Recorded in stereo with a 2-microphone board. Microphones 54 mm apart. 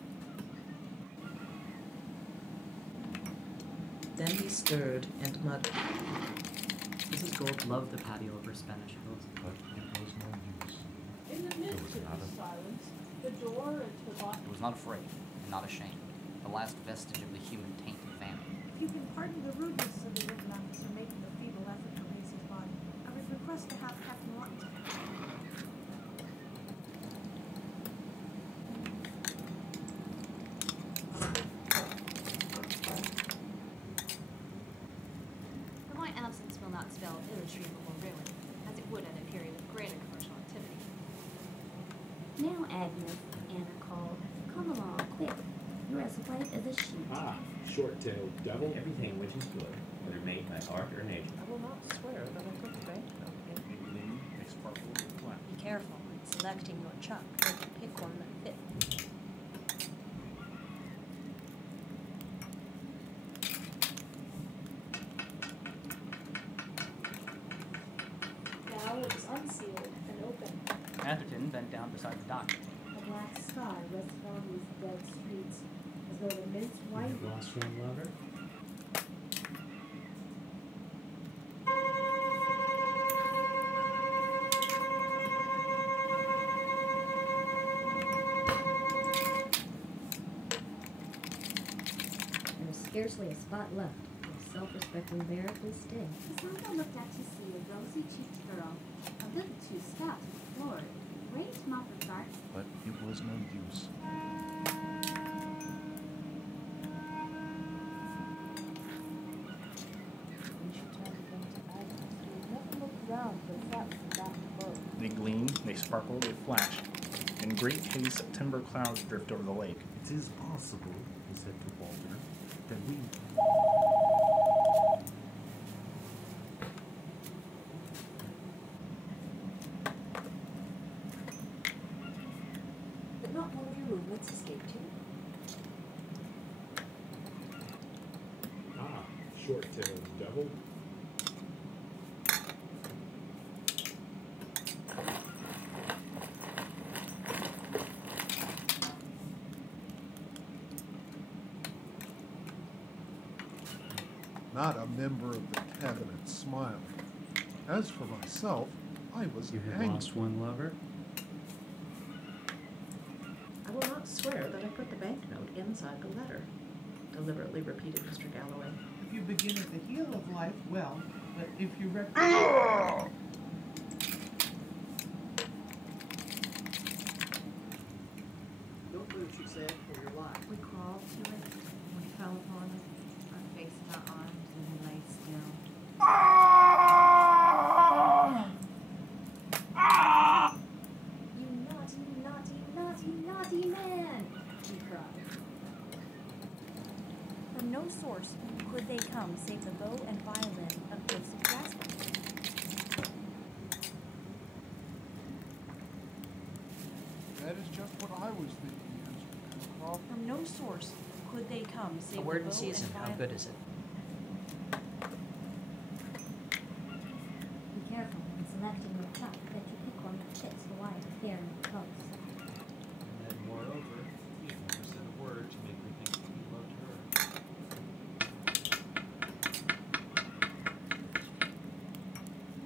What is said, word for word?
Then he stirred and muttered. Missus Gold loved the patio of her Spanish hills. But it was no use. In the midst of the silence, the door into the box... It was not afraid, and not ashamed. The last vestige of the human taint had vanished. If you can pardon the rudeness of the little officer making a feeble effort to raise his body, I would request to have Captain Lawton. For my absence will not spell irretrievable ruin, as it would at a period of greater commercial activity. Now, Agnes, Anna called. Come along, quick. You're as white as a sheet. Ah, short-tailed devil. Everything which is good, whether made by art or nature. I will not swear that I took the banknote in Be careful when selecting your chuck. Pick one that fits. Now it was unsealed and open. Atherton bent down beside the doctor. A black sky rested on these dead streets, as though the minced white... You've lost one lover? There was scarcely a spot left. The self-respecting barrack will stay. Cassandra looked out to see a rosy-cheeked girl, a little too stout to be floored. Great mop of darts. But it was no use. We should try to go to Agnes. We never looked around for the traps in that boat. They gleam, they sparkle, they flash, and great heavy September clouds drift over the lake. It is possible, he said to Walter, that we... escaped you. Ah, short-tailed devil. Not a member of the cabinet smiled. As for myself, I was You have angry. Lost one lover? I will not swear that I put the banknote inside the letter, deliberately repeated Mister Galloway. If you begin at the heel of life, well, but if you rec- Don't lose, she said, for your life. We crawled to it. We fell upon it, our face in our arms, and we lay still. You naughty, naughty, naughty, naughty man! He cried. From no source could they come save the bow and violin of Joseph Jasper. That is just what I was thinking, answered Pencroft. From no source could they come save the bow and violin. A word in season, how good is it? Be careful when selecting your chuck that you pick one that fits the wire fair and close. And then moreover, he had never said a word to make me think that he loved her.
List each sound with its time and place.
4.2 s a woman speaking: 15° right (ahead or behind), 3 m
5.7 s a zipper: 15° right (ahead or behind), 2.5 m
7.1 s a man speaking: 10° left (ahead or behind), 3 m
9.4 s a man speaking: 30° right (ahead or behind), 1.4 m
11.3 s a woman speaking: 10° right (ahead or behind), 4.5 m
14.4 s a man speaking: centre (ahead or behind), 1.5 m
18.7 s a woman speaking: 60° left (ahead or behind), 2.5 m
24.8 s a zipper: 30° right (ahead or behind), 2.0 m
31.1 s a cupboard door: 50° left (ahead or behind), 2.5 m
35.9 s a woman speaking: 5° left (ahead or behind), 2 m
42.4 s a woman speaking: centre (ahead or behind), 2 m
47.1 s a man speaking: 55° left (ahead or behind), 4.5 m
48.6 s a man speaking: 55° left (ahead or behind), 5 m
51.4 s a woman speaking: 35° right (ahead or behind), 1.3 m
53.7 s a man speaking: centre (ahead or behind), 1.4 m
55.5 s a woman speaking: 10° right (ahead or behind), 1.3 m
58.7 s breathing: 55° left (ahead or behind), 3.5 m
64.9 s ticking: 45° left (ahead or behind), 3 m
68.7 s a woman speaking: 25° left (ahead or behind), 5.5 m
71.0 s a man speaking: 15° left (ahead or behind), 2 m
72.9 s a woman speaking: 35° left (ahead or behind), 6 m
76.9 s a man speaking: 10° left (ahead or behind), 5.5 m
81.7 s a violin: 50° left (ahead or behind), 3 m
88.5 s a drawer: 30° right (ahead or behind), 1.8 m
92.6 s a woman speaking: 25° left (ahead or behind), 3.5 m
96.2 s a woman speaking: 65° left (ahead or behind), 3.5 m
102.5 s a man speaking: 10° right (ahead or behind), 0.9 m
104.0 s a flute: 10° left (ahead or behind), 2.5 m
110.5 s a woman speaking: 20° right (ahead or behind), 1.5 m
115.0 s a man speaking: 15° left (ahead or behind), 1.1 m
120.0 s a man speaking: 45° left (ahead or behind), 2 m
123.2 s a phone ringing: 5° right (ahead or behind), 1.0 m
126.6 s a drawer: 30° left (ahead or behind), 1.5 m
133.2 s a woman speaking: 30° left (ahead or behind), 6.5 m
138.8 s a man speaking: 50° left (ahead or behind), 5 m
144.9 s a rattle: 35° right (ahead or behind), 1.0 m
148.8 s a snare drum: 50° left (ahead or behind), 2 m
154.5 s a man speaking: 15° right (ahead or behind), 0.9 m
159.5 s a man speaking: centre (ahead or behind), 2.5 m
163.7 s a woman speaking: 15° right (ahead or behind), 3 m
169.0 s a woman speaking: 25° left (ahead or behind), 5 m
172.2 s a scream: 5° left (ahead or behind), 1.5 m
178.9 s a man speaking: 60° left (ahead or behind), 3 m
180.5 s a woman speaking: 10° right (ahead or behind), 2.5 m
186.0 s a scream: 20° right (ahead or behind), 1.5 m
191.3 s a woman speaking: 40° left (ahead or behind), 3 m
197.6 s a woman speaking: 45° left (ahead or behind), 1.2 m
203.0 s a thud: 25° right (ahead or behind), 3.5 m
207.3 s a man speaking: 15° right (ahead or behind), 1.3 m
210.1 s a woman speaking: 10° left (ahead or behind), 1.9 m
212.2 s a man speaking: 25° right (ahead or behind), 1.5 m
217.8 s a woman speaking: 45° left (ahead or behind), 2 m
223.0 s a man speaking: 20° right (ahead or behind), 7 m
228.2 s ticking: 30° right (ahead or behind), 0.8 m